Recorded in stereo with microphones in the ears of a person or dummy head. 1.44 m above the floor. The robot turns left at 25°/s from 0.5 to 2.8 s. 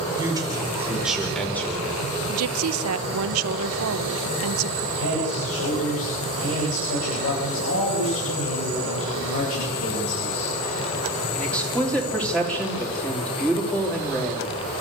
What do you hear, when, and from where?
0.2 s a man speaking: 160° right, 4.5 m; by 2.0 s 165° left, 4.5 m
2.3 s a woman speaking: 75° right (ahead or behind), 1.2 m; by 4.9 s 85° right, 1.2 m
5.0 s a man speaking: 70° left (ahead or behind), 9 m
11.3 s a man speaking: 5° left (ahead or behind), 3.5 m